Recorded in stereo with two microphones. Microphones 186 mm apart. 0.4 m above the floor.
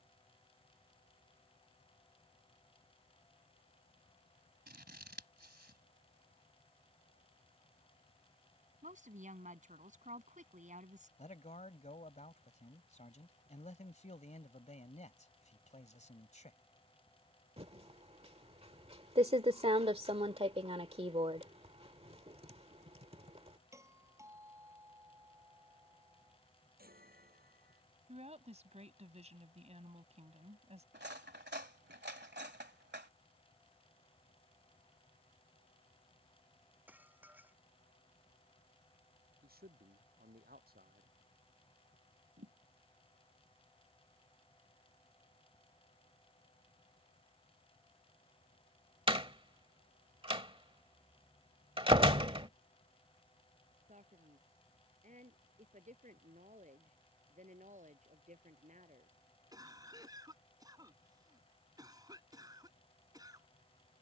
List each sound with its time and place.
4.7 s scissors: 60° right (ahead or behind)
8.8 s a woman speaking: 45° right (ahead or behind)
11.2 s a man speaking: 40° left (ahead or behind)
17.6 s typing on a keyboard: 30° right (ahead or behind)
23.7 s a doorbell: 15° right (ahead or behind)
26.8 s a chime: 55° right (ahead or behind)
28.1 s a woman speaking: 35° right (ahead or behind)
30.9 s cutlery clinking: 70° right (ahead or behind)
36.9 s dishes clattering: 10° right (ahead or behind)
39.4 s a man speaking: 55° right (ahead or behind)
42.4 s a thud: 70° right (ahead or behind)
49.1 s a door slam: 30° right (ahead or behind)
53.9 s a man speaking: 40° right (ahead or behind)
59.5 s a cough: 20° right (ahead or behind)